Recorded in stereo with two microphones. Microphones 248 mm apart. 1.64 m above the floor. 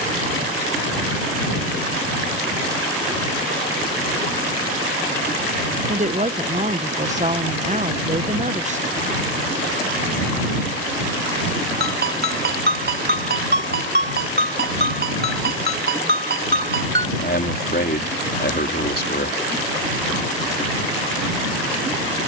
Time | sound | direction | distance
5.9 | a woman speaking | 30° right (ahead or behind) | ?
11.8 | a ringtone | 40° right (ahead or behind) | ?
17.2 | a man speaking | 40° left (ahead or behind) | ?